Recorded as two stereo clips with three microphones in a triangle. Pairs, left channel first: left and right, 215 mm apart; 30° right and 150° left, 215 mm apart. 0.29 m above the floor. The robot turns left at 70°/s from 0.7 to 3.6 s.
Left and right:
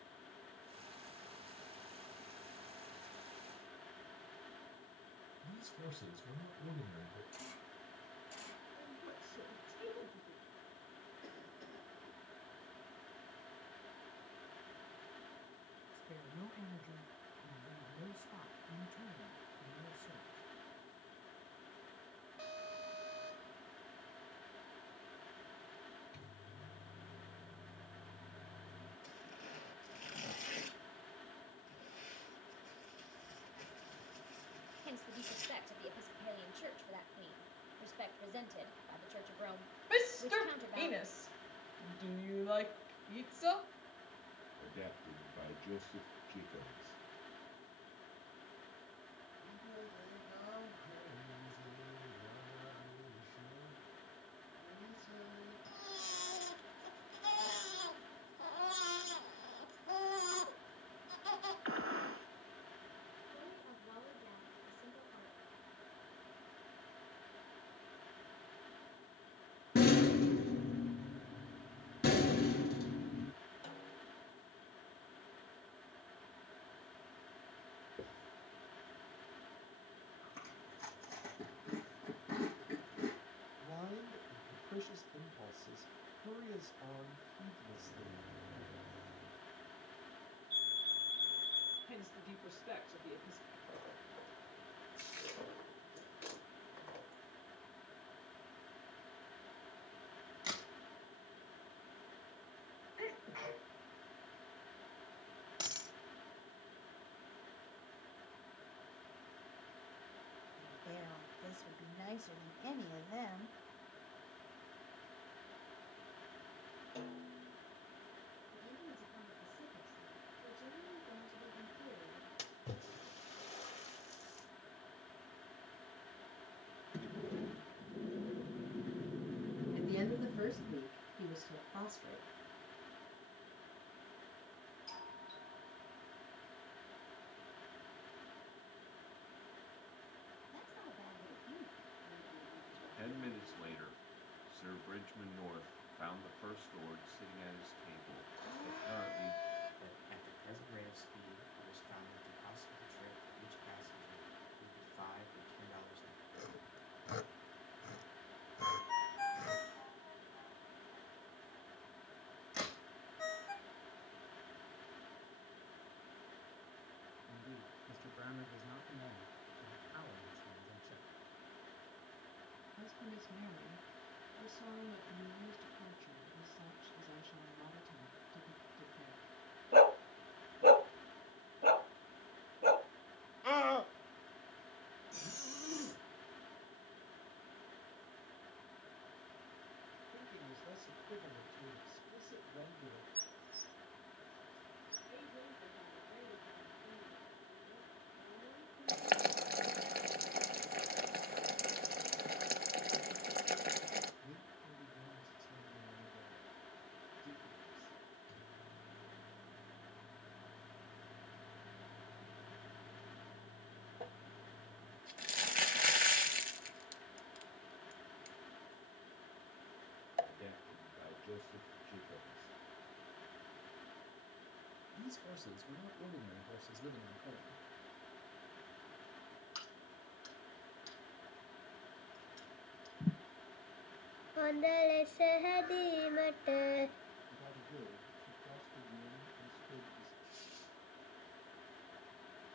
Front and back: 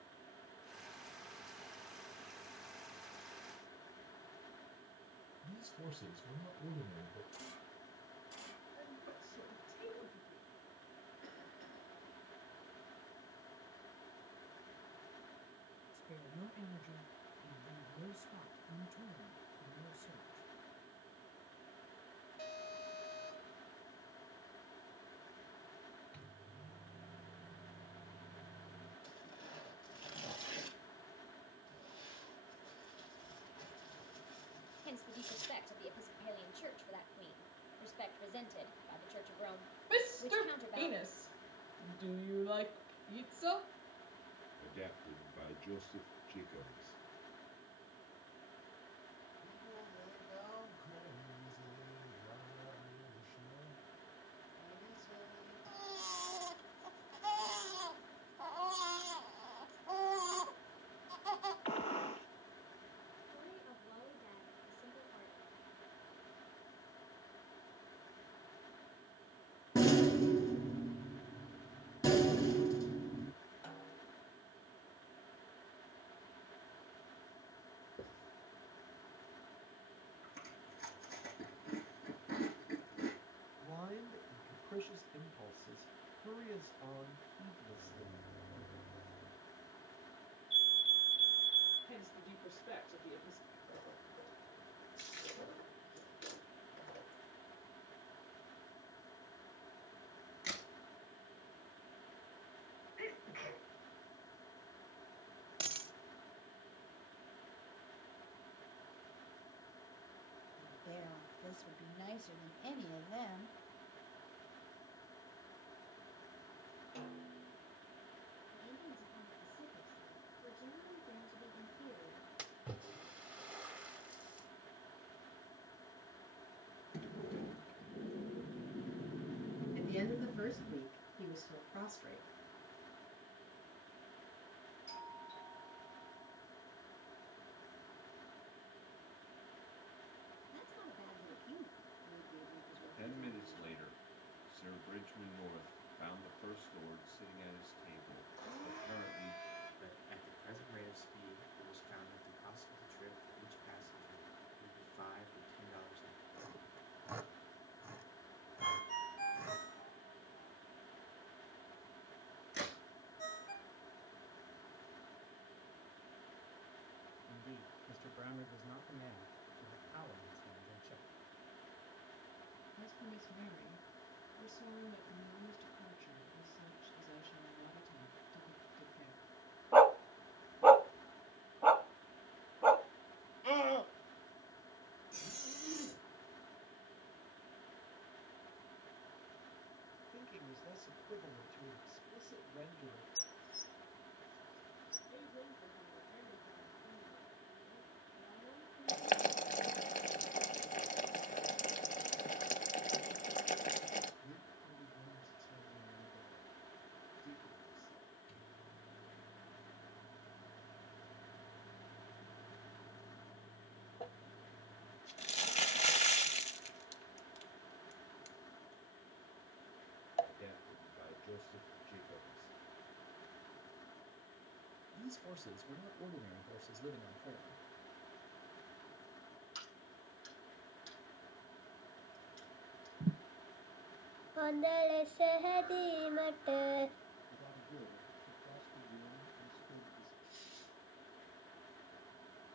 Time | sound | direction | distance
5.4 | a man speaking | 90° left | 2 m
7.3 | a camera shutter | 25° right | 4 m
8.8 | a woman speaking | 25° right | 2.5 m
11.2 | a cough | 5° right | 6.5 m
15.9 | a woman speaking | 165° left | 1.1 m
22.4 | an alarm | 5° right | 2.5 m
26.1 | a microwave | 55° left | 2.5 m
29.0 | tearing paper | 35° left | 1.7 m
34.9 | a woman speaking | 65° right | 1.1 m
39.9 | a shout | 175° left | 1.0 m
44.6 | a man speaking | 10° left | 5 m
49.4 | singing | 55° left | 2 m
55.6 | a baby crying | 75° left | 0.8 m
61.6 | a gunshot | 95° right | 0.6 m
63.3 | a woman speaking | 25° left | 3 m
69.8 | a rattle | 45° left | 0.9 m
73.6 | a snare drum | 50° left | 1.3 m
78.0 | writing | 5° right | 5 m
80.2 | chewing | 10° left | 6 m
83.6 | a man speaking | 140° right | 1.2 m
87.7 | a microwave | 15° left | 4 m
90.5 | a fire alarm | 15° right | 6 m
91.9 | a woman speaking | straight ahead | 5 m
93.7 | a splash | 10° right | 3.5 m
100.4 | a crack | 20° right | 1.8 m
103.0 | a sneeze | 20° right | 2 m
105.6 | a dropped coin | 150° right | 0.5 m
110.6 | a woman speaking | 20° left | 1.1 m
117.0 | a snare drum | 10° left | 6 m
118.5 | a woman speaking | 20° right | 3 m
122.4 | a splash | 75° left | 0.9 m
126.9 | a sliding door | 10° left | 2.5 m
129.8 | a woman speaking | 25° right | 3 m
134.9 | a doorbell | straight ahead | 5 m
140.5 | a woman speaking | 10° right | 6.5 m
143.0 | a man speaking | 5° right | 1.7 m
148.4 | a blender | 25° left | 2.5 m
149.8 | a man speaking | 25° left | 3 m
156.3 | sawing | 75° left | 0.5 m
158.6 | a ringtone | 15° left | 1.5 m
162.5 | a crack | 5° left | 4 m
167.3 | a man speaking | 150° right | 1.1 m
172.8 | a woman speaking | 25° right | 3 m
179.7 | a dog barking | 130° right | 0.8 m
183.4 | a scream | 5° left | 1.2 m
185.1 | a zipper | 15° left | 4 m
190.1 | a man speaking | 130° right | 1.3 m
193.2 | dishes clattering | 165° left | 0.8 m
195.1 | a woman speaking | 5° right | 6.5 m
198.9 | boiling | 70° right | 0.6 m
204.2 | a man speaking | 20° right | 4 m
208.3 | a microwave | 20° left | 1.4 m
214.0 | crumpling | 70° right | 0.8 m
220.2 | a man speaking | 5° right | 5 m
224.9 | a man speaking | 145° right | 1.3 m
229.6 | a crack | 15° right | 5 m
233.0 | a thud | 175° left | 0.5 m
234.4 | singing | 95° left | 0.5 m
237.3 | a man speaking | 20° right | 6 m
240.2 | tearing paper | 15° right | 5.5 m